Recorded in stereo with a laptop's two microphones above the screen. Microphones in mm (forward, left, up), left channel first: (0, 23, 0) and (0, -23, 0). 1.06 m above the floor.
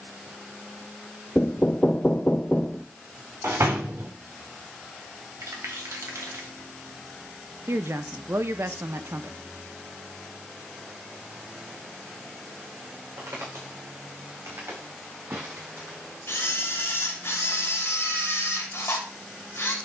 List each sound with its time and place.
1.4 s knocking: 30° left (ahead or behind), 1.0 m
3.4 s a door slam: 65° right (ahead or behind), 3 m
5.4 s a rattle: 80° right, 3 m
7.7 s a woman speaking: 65° right (ahead or behind), 0.8 m
13.2 s footsteps: 70° right (ahead or behind), 5.5 m
16.3 s a camera shutter: 60° left (ahead or behind), 3.5 m